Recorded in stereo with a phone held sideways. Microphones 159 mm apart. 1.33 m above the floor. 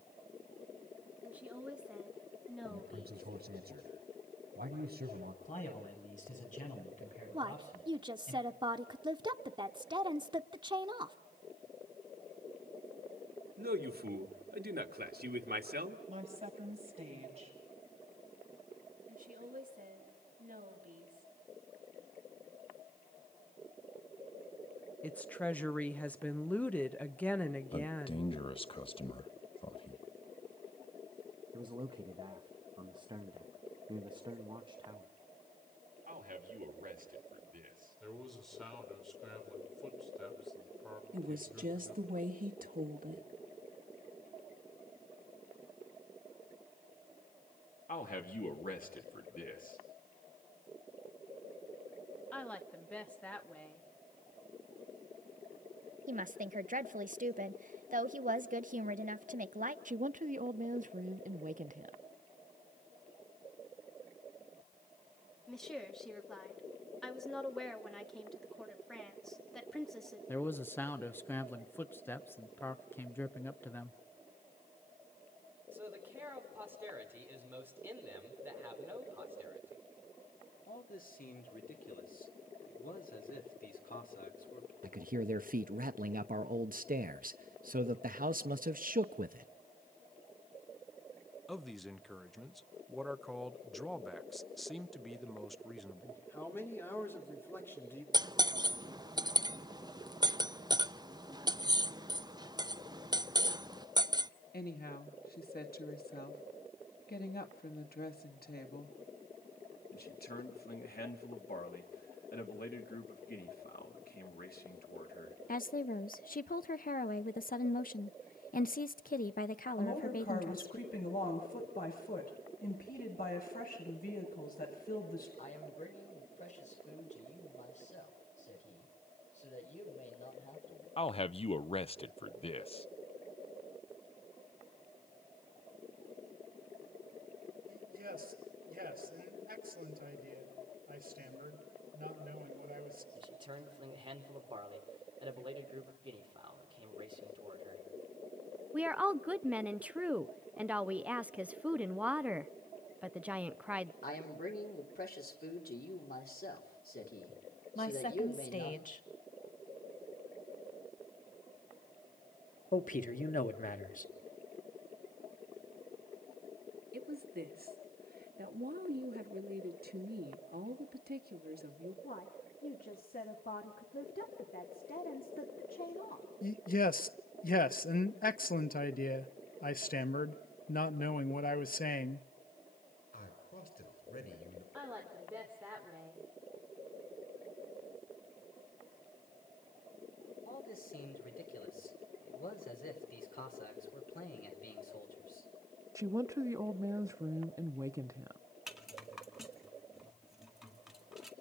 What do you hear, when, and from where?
1.2 s a woman speaking: 10° right (ahead or behind), 3.5 m; by 3.3 s 10° left (ahead or behind), 2.5 m
2.6 s a man speaking: 80° right, 7.5 m
5.4 s a man speaking: 55° left (ahead or behind), 7.5 m
7.3 s a woman speaking: 30° right (ahead or behind), 0.9 m
13.6 s a man speaking: 80° right, 2 m
16.1 s a woman speaking: 40° right (ahead or behind), 9.5 m
19.1 s a woman speaking: 55° right (ahead or behind), 7.5 m
25.0 s a woman speaking: 10° left (ahead or behind), 1.3 m
27.7 s a man speaking: 35° left (ahead or behind), 1.3 m
31.5 s a man speaking: 30° right (ahead or behind), 1.2 m
36.1 s a man speaking: 60° right (ahead or behind), 4 m
38.0 s a man speaking: centre (ahead or behind), 5.5 m
41.1 s a woman speaking: 65° right (ahead or behind), 2.5 m
47.9 s a man speaking: 60° left (ahead or behind), 3 m
52.3 s a woman speaking: 10° left (ahead or behind), 2.0 m
56.1 s a woman speaking: 55° right (ahead or behind), 1.0 m
59.9 s a woman speaking: 55° right (ahead or behind), 0.7 m
65.5 s a woman speaking: 5° left (ahead or behind), 3 m
70.3 s a man speaking: 15° left (ahead or behind), 1.0 m
75.7 s a man speaking: 15° right (ahead or behind), 5.5 m
80.7 s a man speaking: 65° left (ahead or behind), 2.5 m
84.8 s a man speaking: 65° right (ahead or behind), 0.8 m
91.5 s a man speaking: centre (ahead or behind), 1.0 m
96.0 s a man speaking: 15° left (ahead or behind), 4.5 m
98.1 s cutlery clinking: 25° right (ahead or behind), 0.5 m
104.5 s a woman speaking: 80° left, 2 m
109.9 s a man speaking: 75° left (ahead or behind), 3.5 m
115.5 s a woman speaking: 65° left (ahead or behind), 0.8 m
119.8 s a woman speaking: 65° left (ahead or behind), 6.5 m
125.4 s a man speaking: 50° left (ahead or behind), 6 m
131.0 s a man speaking: 40° left (ahead or behind), 0.6 m
137.7 s a man speaking: 65° right (ahead or behind), 6.5 m
143.2 s a man speaking: 30° right (ahead or behind), 5 m
148.7 s a woman speaking: 10° right (ahead or behind), 0.6 m
154.0 s a man speaking: 70° left (ahead or behind), 4 m
157.8 s a woman speaking: 55° left (ahead or behind), 2 m
162.7 s a man speaking: 55° left (ahead or behind), 1.3 m
166.9 s a woman speaking: 75° right (ahead or behind), 1.9 m
172.0 s a woman speaking: 70° left (ahead or behind), 2.5 m
176.4 s a man speaking: 65° left (ahead or behind), 1.0 m
183.1 s a man speaking: 65° left (ahead or behind), 5 m
184.7 s a woman speaking: 10° right (ahead or behind), 3.5 m
190.4 s a man speaking: 65° left (ahead or behind), 4 m
195.9 s a woman speaking: 20° right (ahead or behind), 0.6 m
198.7 s a rattle: centre (ahead or behind), 2.5 m